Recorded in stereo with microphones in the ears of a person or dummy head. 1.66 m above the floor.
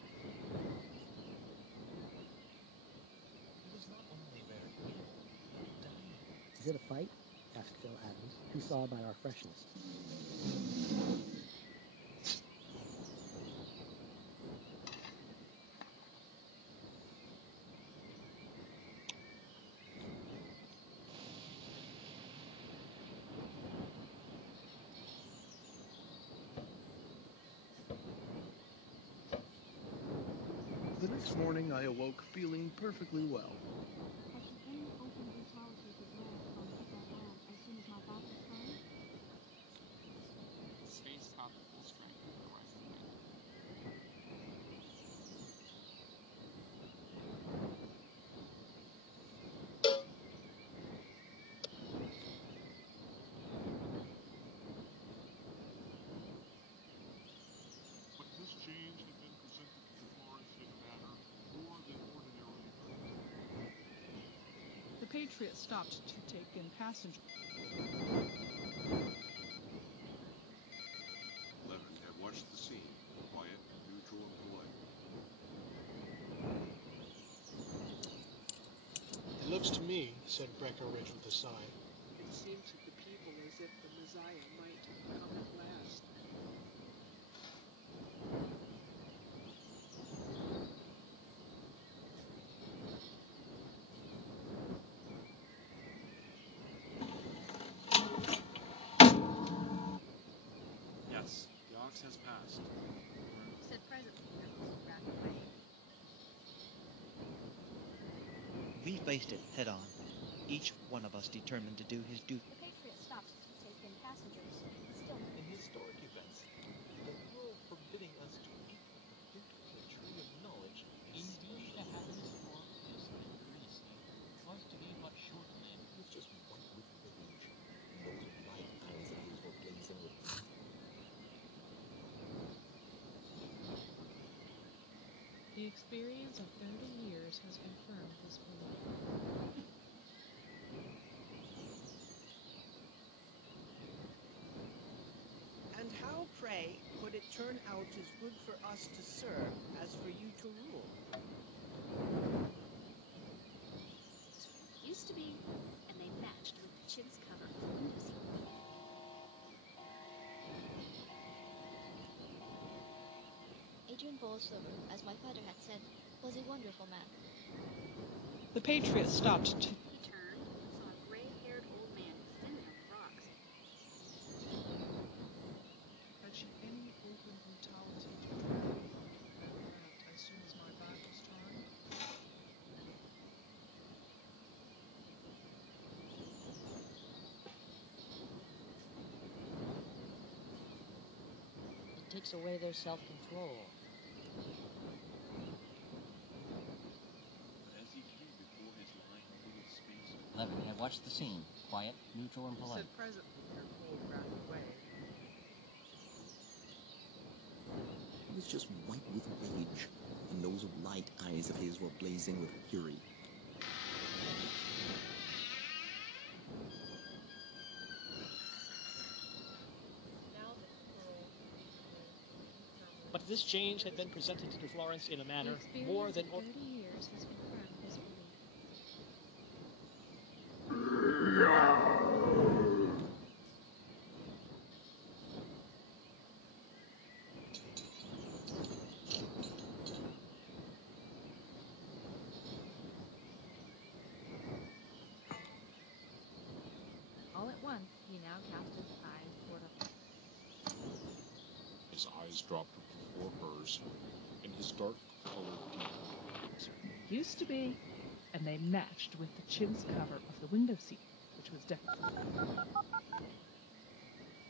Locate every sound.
3.6 s a man speaking: 40° right (ahead or behind)
6.6 s a man speaking: 55° right (ahead or behind)
9.8 s tape being pulled: 60° right (ahead or behind)
14.9 s dishes clattering: 60° left (ahead or behind)
19.1 s scissors: centre (ahead or behind)
21.1 s an explosion: 25° right (ahead or behind)
26.6 s a thud: 40° left (ahead or behind)
31.0 s a man speaking: 55° left (ahead or behind)
34.3 s a woman speaking: 20° left (ahead or behind)
40.9 s a man speaking: 30° right (ahead or behind)
49.8 s a cowbell: 30° left (ahead or behind)
58.2 s a man speaking: 10° right (ahead or behind)
65.0 s a woman speaking: 70° left (ahead or behind)
67.3 s a ringtone: 60° left (ahead or behind)
71.6 s a man speaking: 85° left
78.0 s keys jangling: 75° left (ahead or behind)
79.4 s a man speaking: 35° right (ahead or behind)
82.2 s a woman speaking: 55° right (ahead or behind)
87.3 s cutlery clinking: 25° left (ahead or behind)
97.0 s a door slam: 35° left (ahead or behind)
101.1 s a man speaking: 60° right (ahead or behind)
103.6 s a woman speaking: 70° left (ahead or behind)
108.8 s a man speaking: 40° right (ahead or behind)
112.5 s a woman speaking: 15° left (ahead or behind)
115.4 s a man speaking: 35° left (ahead or behind)
121.1 s a man speaking: 30° left (ahead or behind)
125.9 s a man speaking: 35° left (ahead or behind)
130.2 s chopping: 10° left (ahead or behind)
135.6 s a woman speaking: 55° left (ahead or behind)
139.5 s a whoosh: 40° right (ahead or behind)
145.7 s a man speaking: 50° right (ahead or behind)
151.1 s tapping: 25° left (ahead or behind)
154.4 s a woman speaking: 85° left
158.4 s a buzzer: 30° left (ahead or behind)
163.9 s a woman speaking: 35° right (ahead or behind)
168.6 s a woman speaking: 35° left (ahead or behind)
169.9 s a woman speaking: 60° right (ahead or behind)
176.2 s a woman speaking: 55° left (ahead or behind)
181.9 s cutlery clinking: 40° left (ahead or behind)
187.5 s a snare drum: 5° right (ahead or behind)
192.0 s a man speaking: 25° left (ahead or behind)
197.7 s a man speaking: 55° left (ahead or behind)
200.3 s a man speaking: 25° left (ahead or behind)
202.6 s a woman speaking: 65° right (ahead or behind)
208.3 s a man speaking: 65° right (ahead or behind)
213.6 s a squeak: 65° left (ahead or behind)
220.3 s a woman speaking: 45° right (ahead or behind)
223.1 s a man speaking: 35° left (ahead or behind)
225.4 s a woman speaking: 60° left (ahead or behind)
230.7 s a scream: 65° left (ahead or behind)
237.5 s cutlery clinking: 30° right (ahead or behind)
239.1 s a camera shutter: 35° right (ahead or behind)
245.3 s a thud: 50° left (ahead or behind)
247.3 s a woman speaking: 50° left (ahead or behind)
249.8 s dripping: 50° right (ahead or behind)
251.9 s a man speaking: 30° right (ahead or behind)
255.2 s footsteps: 5° left (ahead or behind); by 256.5 s 10° left (ahead or behind)
256.6 s a woman speaking: 45° left (ahead or behind)
261.9 s a phone buzzing: 40° right (ahead or behind)